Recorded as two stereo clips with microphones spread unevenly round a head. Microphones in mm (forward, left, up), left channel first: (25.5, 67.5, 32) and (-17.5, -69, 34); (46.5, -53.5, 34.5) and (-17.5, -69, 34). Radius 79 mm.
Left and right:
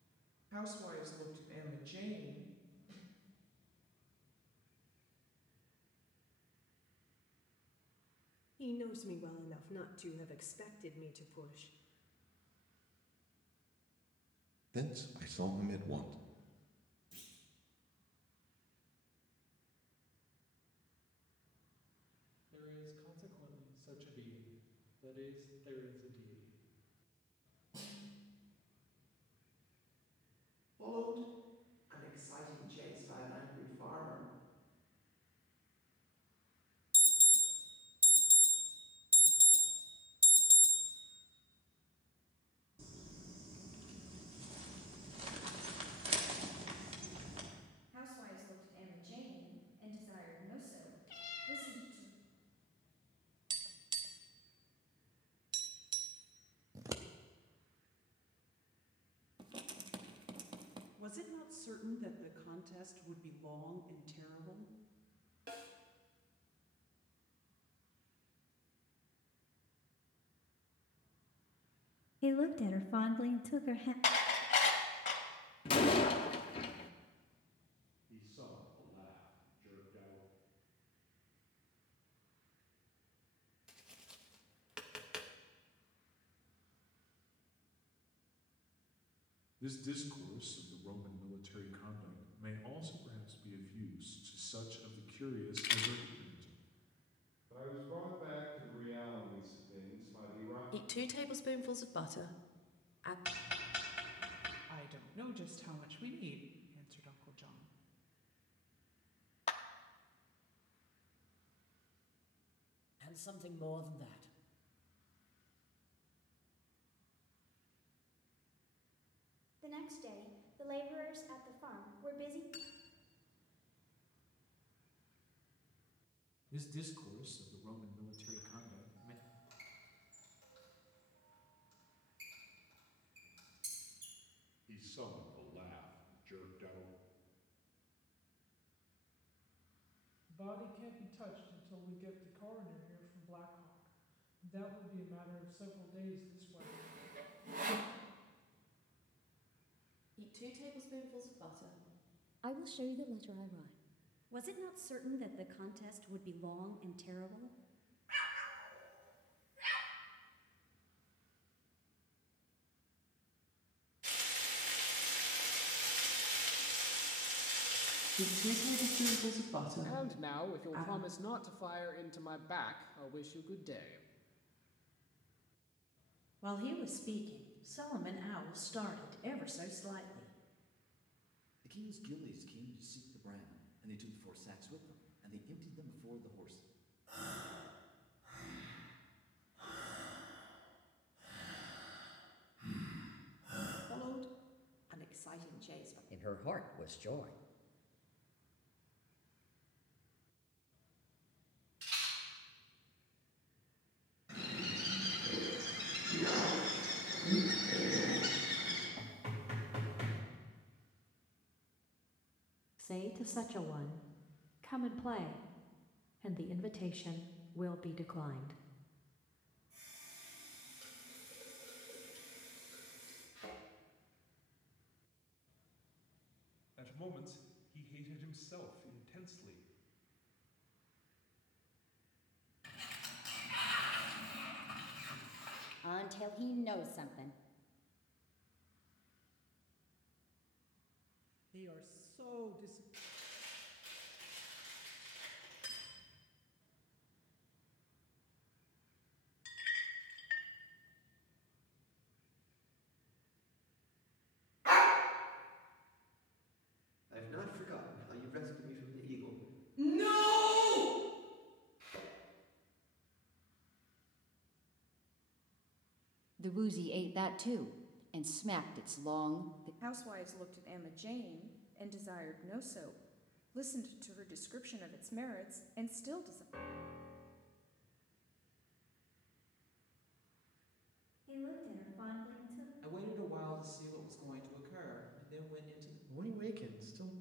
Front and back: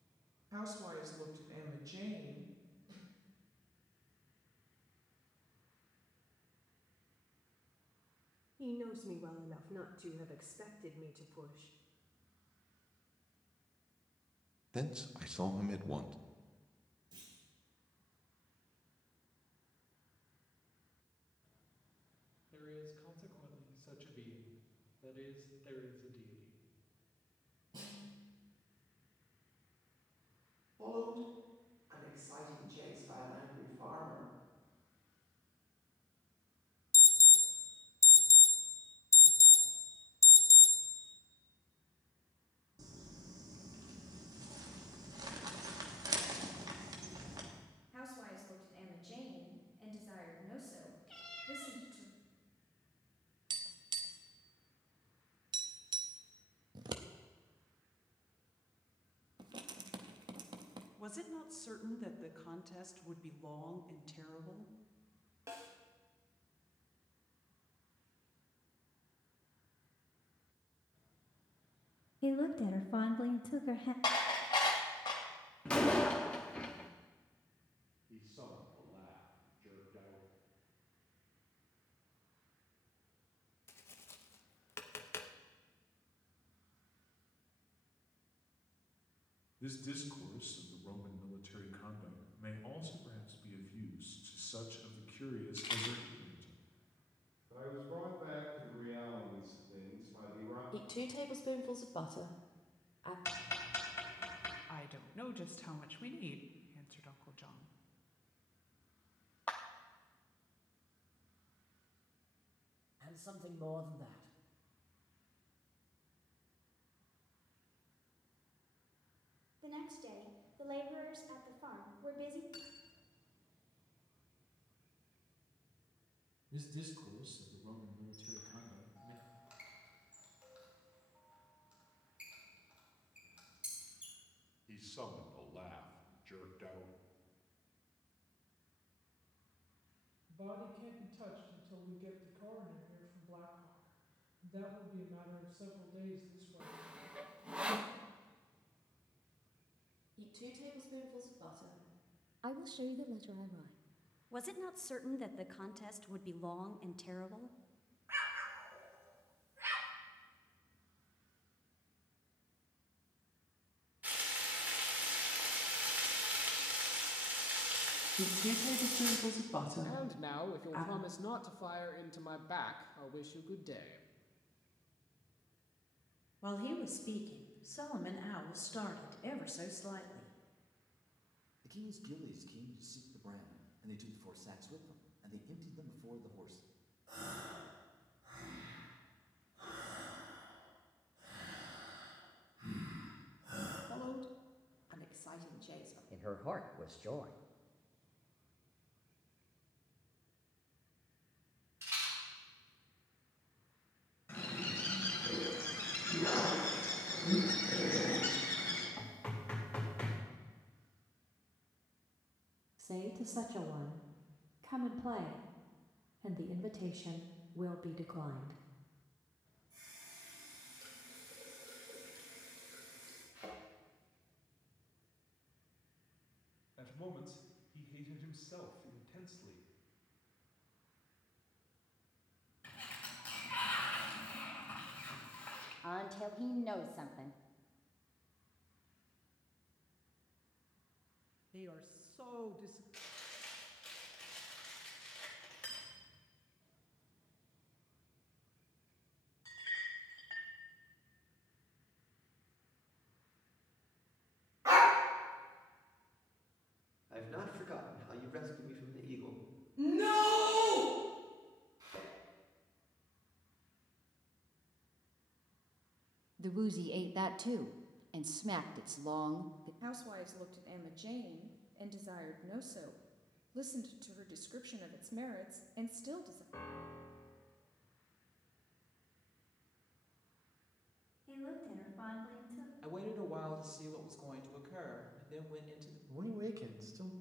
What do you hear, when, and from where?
0.5 s a woman speaking: 135° right, 2 m
2.9 s a snare drum: 155° right, 4 m
8.6 s a woman speaking: 120° left, 0.6 m
14.7 s a man speaking: 90° right, 1.0 m
17.1 s a clunk: 165° right, 2.5 m
22.5 s a man speaking: 55° right, 3 m
27.7 s a snare drum: 170° right, 6 m
30.8 s a woman speaking: 130° right, 5 m
36.9 s an alarm: 30° right, 2.5 m
42.8 s crumpling: 155° right, 1.4 m
47.9 s a woman speaking: 80° right, 3.5 m
51.1 s a cat meowing: 85° left, 1.4 m
53.5 s tapping: 170° right, 0.7 m
56.8 s scissors: 175° right, 0.5 m
59.4 s writing: 170° right, 0.7 m
61.0 s a woman speaking: 70° right, 1.8 m
65.5 s a snare drum: 125° right, 2 m
72.2 s a woman speaking: 25° left, 0.6 m
74.0 s dishes clattering: 40° left, 1.5 m
75.7 s a door slam: 80° left, 0.6 m
78.1 s a man speaking: 125° right, 3 m
83.7 s tapping: 25° right, 0.7 m
89.6 s a man speaking: 45° right, 2.5 m
95.6 s a rattle: 50° left, 0.7 m
97.5 s a man speaking: 150° right, 5.5 m
100.7 s a woman speaking: 65° left, 0.8 m
103.2 s ticking: 30° right, 3 m
104.7 s a woman speaking: 50° right, 1.1 m
109.5 s a clap: 80° left, 0.5 m
113.0 s a man speaking: 120° left, 0.7 m
119.6 s a woman speaking: 170° right, 1.7 m
122.5 s cutlery clinking: 35° left, 2 m
126.5 s a man speaking: straight behind, 1.9 m
128.1 s a squeak: 95° right, 3.5 m
134.7 s a man speaking: 75° right, 2.5 m
140.3 s a woman speaking: 175° left, 1.3 m
146.6 s sawing: 95° right, 0.8 m
150.2 s a woman speaking: 175° right, 3.5 m
152.4 s a woman speaking: 165° right, 0.5 m
154.3 s a woman speaking: 70° right, 0.7 m
158.1 s an explosion: 130° right, 1.2 m
164.0 s frying: 110° right, 1.9 m
168.2 s a woman speaking: 40° right, 1.9 m
169.8 s a man speaking: 5° left, 0.6 m
176.4 s a woman speaking: 35° right, 2 m
181.6 s a man speaking: 135° right, 1.7 m
187.1 s a gasp: 155° right, 6 m
193.9 s a woman speaking: 20° left, 1.2 m
196.1 s a man speaking: 110° left, 0.7 m
201.8 s a rattle: 120° right, 6 m
204.3 s a bird: 40° right, 3.5 m
209.0 s knocking: 60° right, 3.5 m
212.8 s a woman speaking: 155° left, 0.8 m
219.7 s a running tap: 150° right, 5.5 m
223.3 s a thud: 105° right, 7.5 m
226.8 s a man speaking: 25° left, 2.0 m
232.6 s a sliding door: 25° right, 1.7 m
235.8 s a woman speaking: 95° left, 0.6 m
241.5 s a woman speaking: 100° right, 0.9 m
242.9 s chewing: 65° right, 4.5 m
245.6 s cutlery clinking: 50° right, 3 m
249.4 s a clink: 65° left, 1.2 m
254.7 s a dog barking: 130° right, 3.5 m
257.1 s a man speaking: 90° right, 4 m
259.8 s a shout: 130° right, 3.5 m
261.8 s a thud: 140° right, 5.5 m
266.4 s a woman speaking: 165° right, 0.5 m
269.8 s a woman speaking: straight behind, 0.7 m
276.5 s a piano: 25° right, 1.8 m
281.3 s a woman speaking: 60° right, 5.5 m
282.8 s a woman speaking: 85° right, 2.5 m
286.1 s a man speaking: 135° right, 1.4 m